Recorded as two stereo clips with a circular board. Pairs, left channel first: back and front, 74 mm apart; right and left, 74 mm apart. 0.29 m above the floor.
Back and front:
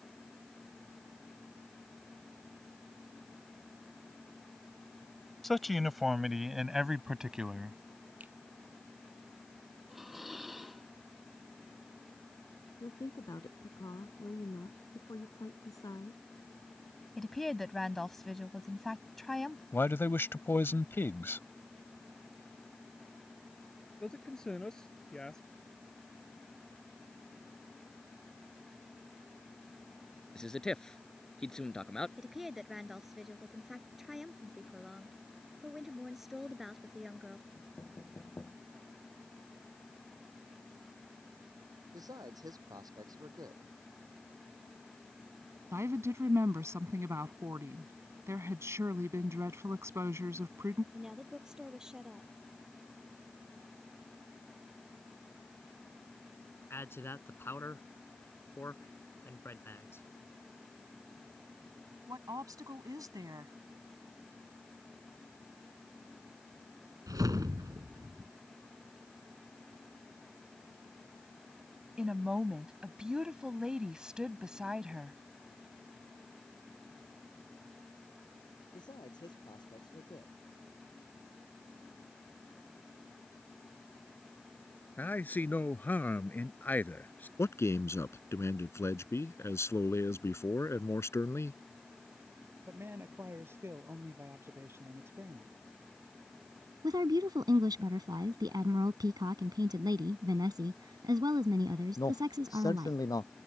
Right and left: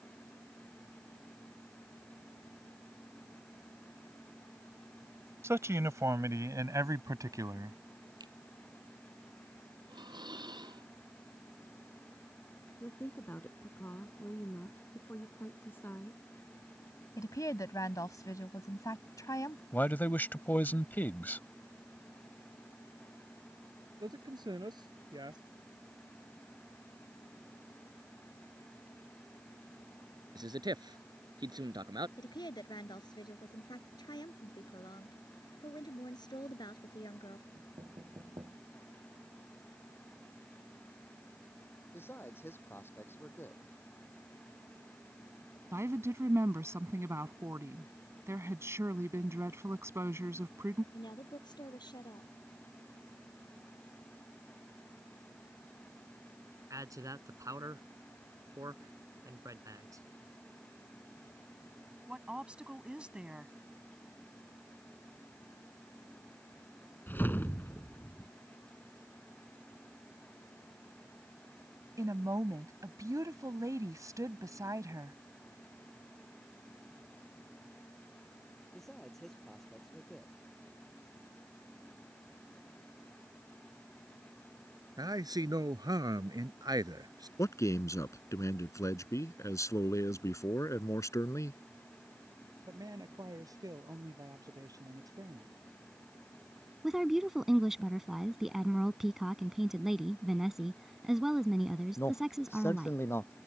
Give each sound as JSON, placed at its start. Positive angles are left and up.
{"t": 5.4, "sound": "a man speaking", "azimuth_deg": 95}
{"t": 8.2, "sound": "a finger snap", "azimuth_deg": 65}
{"t": 9.9, "sound": "dishes clattering", "azimuth_deg": 85}
{"t": 12.8, "sound": "a woman speaking", "azimuth_deg": -150}
{"t": 17.2, "sound": "a woman speaking", "azimuth_deg": -95}
{"t": 19.7, "sound": "a man speaking", "azimuth_deg": -140}
{"t": 24.0, "sound": "a man speaking", "azimuth_deg": 100}
{"t": 30.4, "sound": "a man speaking", "azimuth_deg": 100}
{"t": 32.2, "sound": "a woman speaking", "azimuth_deg": -85}
{"t": 37.5, "sound": "knocking", "azimuth_deg": 115}
{"t": 41.9, "sound": "a man speaking", "azimuth_deg": -30}
{"t": 45.7, "sound": "a woman speaking", "azimuth_deg": 45}
{"t": 50.9, "sound": "a woman speaking", "azimuth_deg": -80}
{"t": 56.7, "sound": "a man speaking", "azimuth_deg": 125}
{"t": 62.1, "sound": "a woman speaking", "azimuth_deg": 15}
{"t": 67.1, "sound": "a whoosh", "azimuth_deg": -30}
{"t": 72.0, "sound": "a woman speaking", "azimuth_deg": 75}
{"t": 78.7, "sound": "a man speaking", "azimuth_deg": -175}
{"t": 85.0, "sound": "a man speaking", "azimuth_deg": 115}
{"t": 87.4, "sound": "a man speaking", "azimuth_deg": -130}
{"t": 92.7, "sound": "a man speaking", "azimuth_deg": 55}
{"t": 96.8, "sound": "a woman speaking", "azimuth_deg": 5}
{"t": 102.0, "sound": "a man speaking", "azimuth_deg": -145}